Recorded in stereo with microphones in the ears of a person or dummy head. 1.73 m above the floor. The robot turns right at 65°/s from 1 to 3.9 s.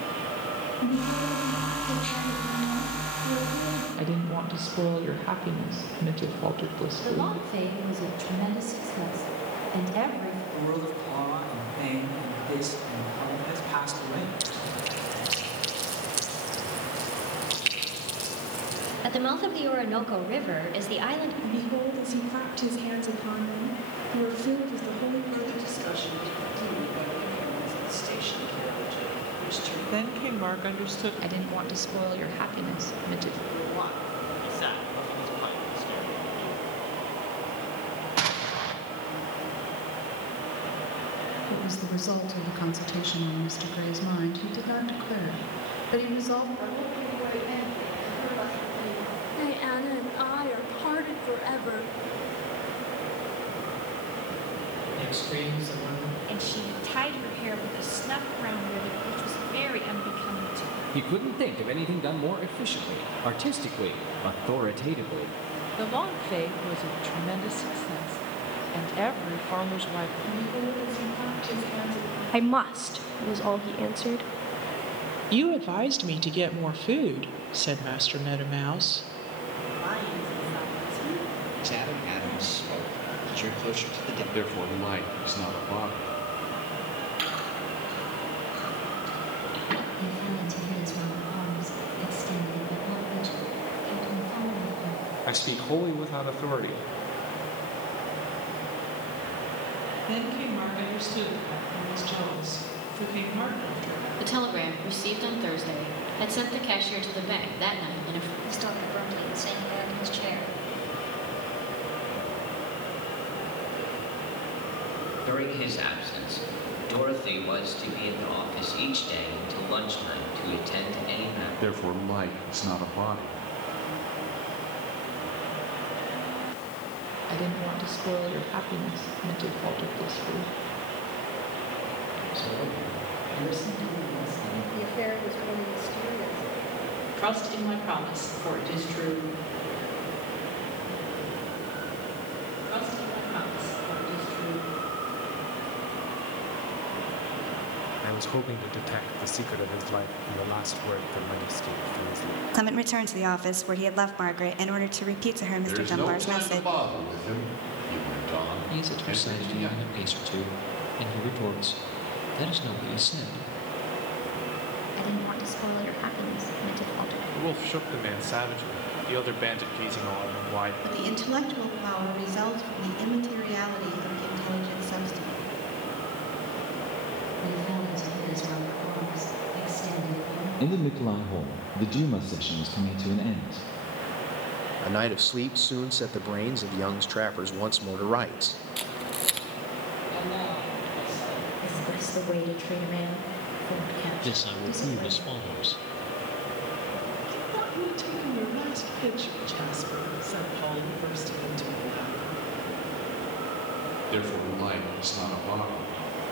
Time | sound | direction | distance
0.8 | a woman speaking | 95° left | 3.5 m
4.0 | a woman speaking | 40° right (ahead or behind) | 1.2 m
7.0 | a woman speaking | 50° right (ahead or behind) | 1.7 m
10.5 | a man speaking | 65° right (ahead or behind) | 3 m
14.4 | dripping | 15° right (ahead or behind) | 1.6 m
19.0 | a woman speaking | 55° right (ahead or behind) | 1.8 m
21.4 | a woman speaking | 80° right | 3.5 m
25.3 | a woman speaking | 45° right (ahead or behind) | 4 m
29.9 | a woman speaking | 30° right (ahead or behind) | 0.8 m
31.2 | a woman speaking | 60° right (ahead or behind) | 1.3 m
33.5 | a man speaking | 60° left (ahead or behind) | 1.7 m
38.2 | an explosion | 80° right | 1.3 m
41.5 | a woman speaking | 75° left (ahead or behind) | 1.8 m
46.6 | a woman speaking | 20° right (ahead or behind) | 4 m
49.4 | a woman speaking | 50° left (ahead or behind) | 1.0 m
55.0 | a man speaking | 15° right (ahead or behind) | 7 m
56.3 | a woman speaking | 15° right (ahead or behind) | 2 m
60.9 | a man speaking | 35° right (ahead or behind) | 0.8 m
65.8 | a woman speaking | centre (ahead or behind) | 0.8 m
70.2 | a woman speaking | 10° right (ahead or behind) | 7.5 m
72.3 | a woman speaking | centre (ahead or behind) | 0.5 m
75.3 | a woman speaking | 35° right (ahead or behind) | 0.8 m
79.8 | a woman speaking | 20° right (ahead or behind) | 3.5 m
81.6 | a man speaking | 40° right (ahead or behind) | 2.5 m
84.3 | a man speaking | 10° left (ahead or behind) | 1.3 m
87.2 | chewing | 50° right (ahead or behind) | 8.5 m
90.0 | a woman speaking | 40° right (ahead or behind) | 7.5 m
95.3 | a man speaking | 20° left (ahead or behind) | 1.1 m
100.1 | a woman speaking | 45° right (ahead or behind) | 3.5 m
104.2 | a woman speaking | 25° right (ahead or behind) | 3 m
108.5 | a woman speaking | 65° right (ahead or behind) | 4 m
115.3 | a man speaking | 55° left (ahead or behind) | 3.5 m
121.6 | a man speaking | 90° right | 1.0 m
127.3 | a woman speaking | 30° right (ahead or behind) | 1.6 m
132.2 | a man speaking | 20° left (ahead or behind) | 6 m
134.7 | a woman speaking | 15° left (ahead or behind) | 3 m
137.2 | a woman speaking | 5° right (ahead or behind) | 5.5 m
142.7 | a woman speaking | 40° right (ahead or behind) | 4 m
148.0 | a man speaking | 70° left (ahead or behind) | 0.7 m
152.5 | a woman speaking | 85° right | 0.9 m
155.7 | a man speaking | 20° right (ahead or behind) | 4 m
158.7 | a man speaking | 40° left (ahead or behind) | 1.4 m
165.0 | a woman speaking | 70° left (ahead or behind) | 1.6 m
167.3 | a man speaking | 15° right (ahead or behind) | 1.3 m
170.8 | a woman speaking | 80° right | 3 m
177.4 | a woman speaking | 30° right (ahead or behind) | 7 m
180.6 | a man speaking | 25° left (ahead or behind) | 0.8 m
184.8 | a man speaking | 20° right (ahead or behind) | 0.6 m
188.8 | a camera shutter | centre (ahead or behind) | 0.8 m
190.1 | a man speaking | 40° left (ahead or behind) | 5 m
191.6 | a woman speaking | 50° left (ahead or behind) | 1.4 m
194.2 | a man speaking | 35° left (ahead or behind) | 0.8 m
197.3 | a woman speaking | 60° right (ahead or behind) | 3 m
204.1 | a man speaking | 35° right (ahead or behind) | 5.5 m